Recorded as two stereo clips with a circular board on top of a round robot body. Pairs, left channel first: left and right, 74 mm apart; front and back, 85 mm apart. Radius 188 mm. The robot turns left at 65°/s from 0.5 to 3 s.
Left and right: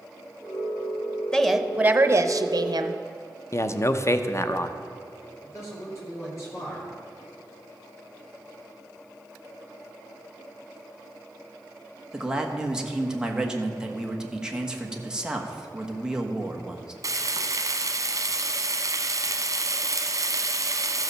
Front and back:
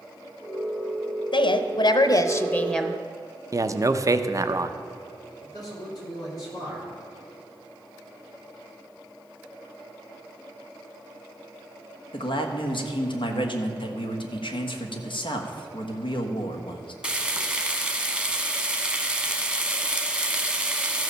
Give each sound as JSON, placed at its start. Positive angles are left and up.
{"t": 1.3, "sound": "a woman speaking", "azimuth_deg": 15, "distance_m": 0.9}
{"t": 3.5, "sound": "a man speaking", "azimuth_deg": 135, "distance_m": 0.8}
{"t": 5.4, "sound": "a man speaking", "azimuth_deg": 40, "distance_m": 4.5}
{"t": 12.1, "sound": "a man speaking", "azimuth_deg": -10, "distance_m": 1.4}
{"t": 17.0, "sound": "frying", "azimuth_deg": -100, "distance_m": 1.3}